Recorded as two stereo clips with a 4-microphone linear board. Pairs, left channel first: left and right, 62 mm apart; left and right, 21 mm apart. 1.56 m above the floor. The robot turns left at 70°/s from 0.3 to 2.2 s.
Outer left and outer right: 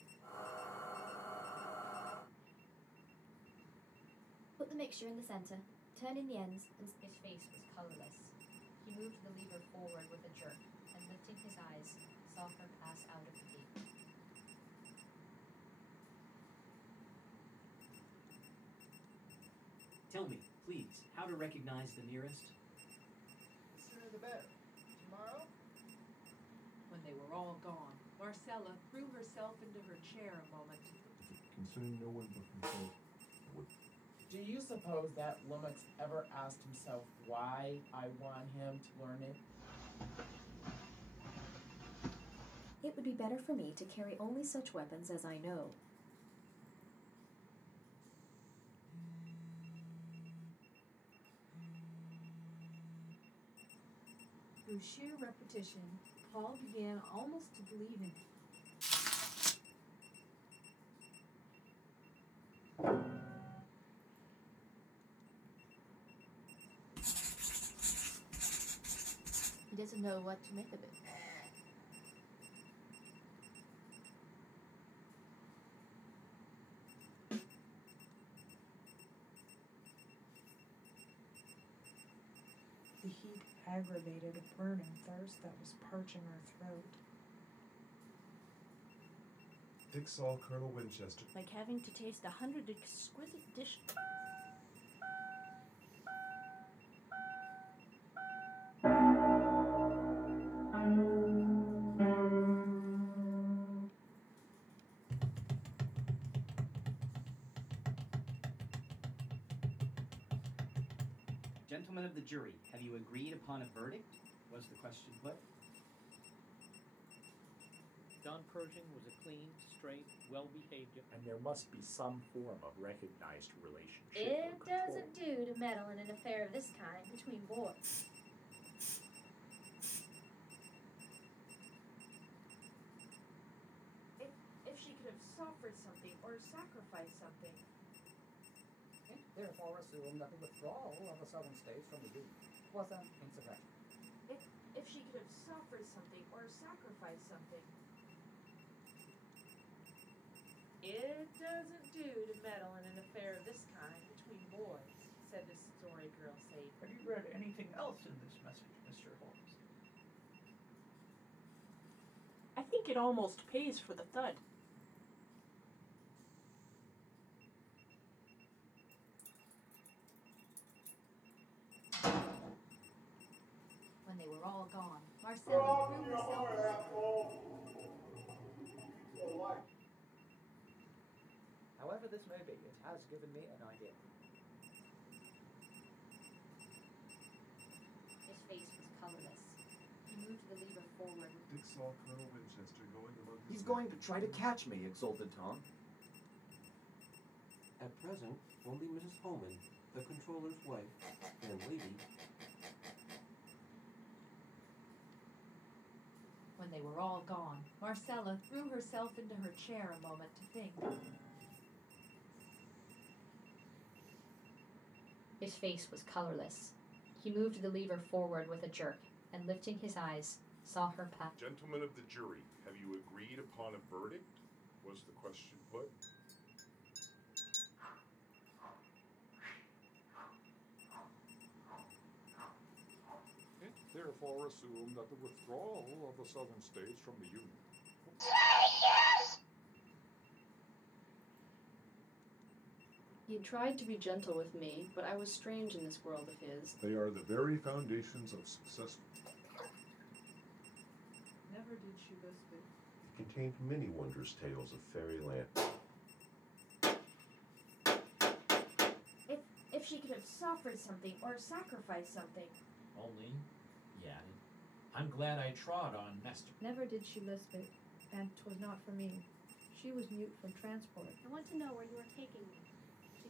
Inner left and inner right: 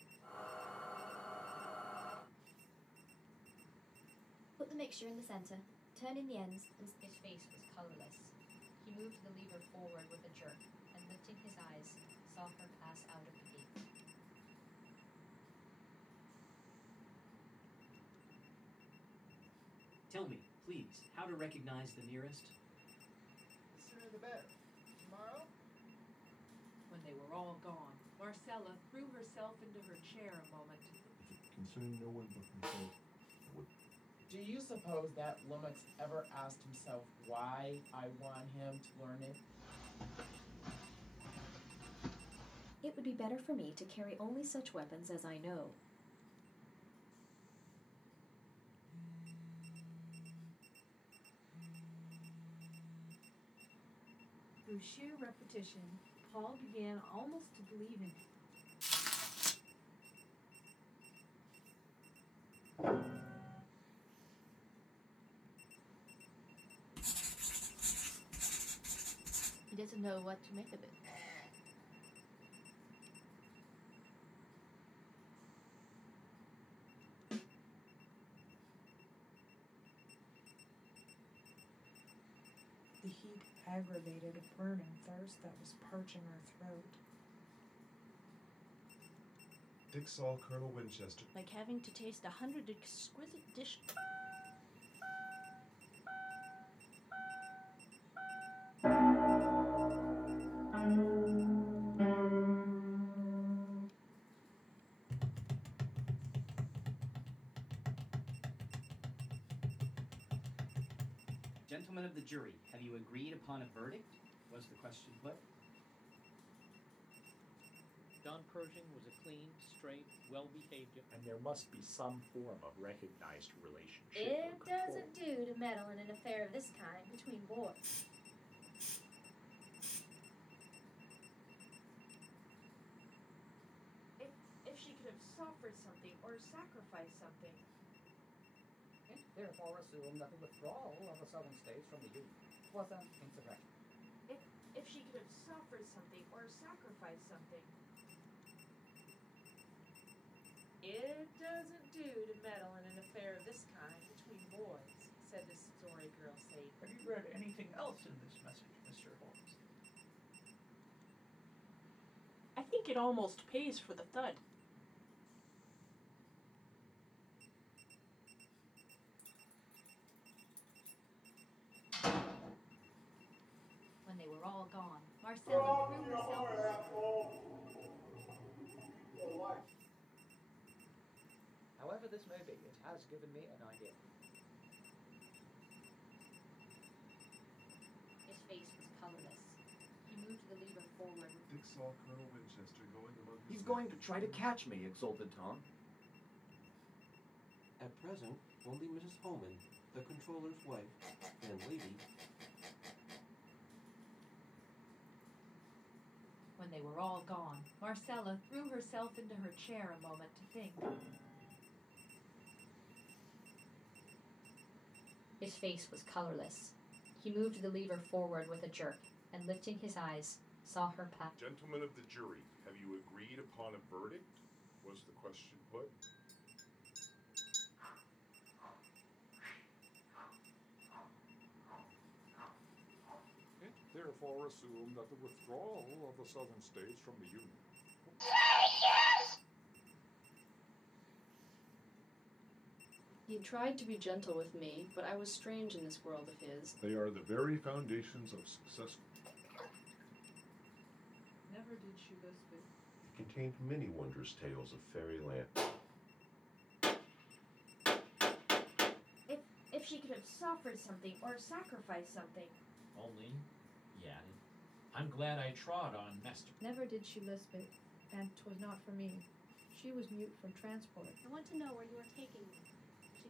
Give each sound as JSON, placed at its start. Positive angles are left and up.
{"t": 4.6, "sound": "a woman speaking", "side_deg": -25, "distance_m": 1.0}
{"t": 7.0, "sound": "a woman speaking", "side_deg": 35, "distance_m": 1.3}
{"t": 13.8, "sound": "a snare drum", "side_deg": 5, "distance_m": 0.5}
{"t": 20.1, "sound": "a man speaking", "side_deg": 40, "distance_m": 0.8}
{"t": 23.7, "sound": "a woman speaking", "side_deg": -30, "distance_m": 0.9}
{"t": 26.9, "sound": "a woman speaking", "side_deg": 0, "distance_m": 0.8}
{"t": 31.2, "sound": "a man speaking", "side_deg": 35, "distance_m": 1.4}
{"t": 32.6, "sound": "a snare drum", "side_deg": -45, "distance_m": 0.6}
{"t": 34.3, "sound": "a woman speaking", "side_deg": 35, "distance_m": 1.0}
{"t": 39.5, "sound": "footsteps", "side_deg": 30, "distance_m": 1.9}
{"t": 42.8, "sound": "a woman speaking", "side_deg": 40, "distance_m": 0.6}
{"t": 48.9, "sound": "a phone buzzing", "side_deg": -10, "distance_m": 1.1}
{"t": 54.7, "sound": "a woman speaking", "side_deg": 70, "distance_m": 0.9}
{"t": 58.8, "sound": "tearing paper", "side_deg": 5, "distance_m": 0.6}
{"t": 62.8, "sound": "a piano", "side_deg": 40, "distance_m": 1.7}
{"t": 67.0, "sound": "writing", "side_deg": 10, "distance_m": 1.0}
{"t": 69.7, "sound": "a woman speaking", "side_deg": -55, "distance_m": 0.5}
{"t": 71.0, "sound": "a squeak", "side_deg": 40, "distance_m": 1.8}
{"t": 77.3, "sound": "a snare drum", "side_deg": 25, "distance_m": 0.8}
{"t": 83.0, "sound": "a woman speaking", "side_deg": 15, "distance_m": 0.9}
{"t": 89.9, "sound": "a man speaking", "side_deg": 40, "distance_m": 1.2}
{"t": 91.3, "sound": "a woman speaking", "side_deg": 30, "distance_m": 0.5}
{"t": 93.9, "sound": "a chime", "side_deg": -40, "distance_m": 0.6}
{"t": 98.8, "sound": "a piano", "side_deg": 40, "distance_m": 0.7}
{"t": 105.1, "sound": "tapping", "side_deg": -10, "distance_m": 0.6}
{"t": 111.7, "sound": "a man speaking", "side_deg": 20, "distance_m": 1.2}
{"t": 118.2, "sound": "a man speaking", "side_deg": 30, "distance_m": 0.5}
{"t": 121.1, "sound": "a man speaking", "side_deg": -45, "distance_m": 0.6}
{"t": 124.2, "sound": "a woman speaking", "side_deg": -10, "distance_m": 0.8}
{"t": 127.8, "sound": "a hiss", "side_deg": 35, "distance_m": 1.7}
{"t": 134.2, "sound": "a woman speaking", "side_deg": 35, "distance_m": 1.3}
{"t": 139.1, "sound": "a man speaking", "side_deg": -60, "distance_m": 0.6}
{"t": 144.3, "sound": "a woman speaking", "side_deg": 55, "distance_m": 1.2}
{"t": 150.8, "sound": "a woman speaking", "side_deg": -15, "distance_m": 0.8}
{"t": 156.8, "sound": "a man speaking", "side_deg": 30, "distance_m": 1.3}
{"t": 162.6, "sound": "a woman speaking", "side_deg": 35, "distance_m": 0.8}
{"t": 168.9, "sound": "keys jangling", "side_deg": 55, "distance_m": 1.6}
{"t": 171.9, "sound": "a door slam", "side_deg": 50, "distance_m": 1.1}
{"t": 174.1, "sound": "a woman speaking", "side_deg": 55, "distance_m": 0.7}
{"t": 175.5, "sound": "a shout", "side_deg": 10, "distance_m": 0.7}
{"t": 181.8, "sound": "a man speaking", "side_deg": -40, "distance_m": 0.6}
{"t": 188.3, "sound": "a woman speaking", "side_deg": 40, "distance_m": 1.3}
{"t": 191.5, "sound": "a man speaking", "side_deg": 50, "distance_m": 1.3}
{"t": 193.5, "sound": "a man speaking", "side_deg": 70, "distance_m": 0.7}
{"t": 197.8, "sound": "a man speaking", "side_deg": 40, "distance_m": 1.4}
{"t": 201.0, "sound": "a squeak", "side_deg": -15, "distance_m": 1.1}
{"t": 206.6, "sound": "a woman speaking", "side_deg": 60, "distance_m": 1.3}
{"t": 210.8, "sound": "a piano", "side_deg": 10, "distance_m": 1.5}
{"t": 215.4, "sound": "a woman speaking", "side_deg": -10, "distance_m": 0.6}
{"t": 221.4, "sound": "a man speaking", "side_deg": 0, "distance_m": 0.8}
{"t": 226.0, "sound": "a clink", "side_deg": 40, "distance_m": 0.9}
{"t": 227.8, "sound": "a whoosh", "side_deg": -10, "distance_m": 1.3}
{"t": 233.6, "sound": "a man speaking", "side_deg": -10, "distance_m": 0.5}
{"t": 238.2, "sound": "a scream", "side_deg": 55, "distance_m": 0.8}
{"t": 243.3, "sound": "a woman speaking", "side_deg": 20, "distance_m": 0.8}
{"t": 246.8, "sound": "a man speaking", "side_deg": -65, "distance_m": 0.6}
{"t": 249.2, "sound": "a splash", "side_deg": 70, "distance_m": 0.8}
{"t": 251.5, "sound": "a woman speaking", "side_deg": 40, "distance_m": 1.3}
{"t": 253.0, "sound": "a man speaking", "side_deg": 60, "distance_m": 1.2}
{"t": 255.6, "sound": "a gunshot", "side_deg": 65, "distance_m": 1.1}
{"t": 259.3, "sound": "a woman speaking", "side_deg": 50, "distance_m": 0.9}
{"t": 262.9, "sound": "a man speaking", "side_deg": 60, "distance_m": 1.4}
{"t": 266.6, "sound": "a woman speaking", "side_deg": -25, "distance_m": 0.9}
{"t": 271.2, "sound": "a woman speaking", "side_deg": -30, "distance_m": 0.7}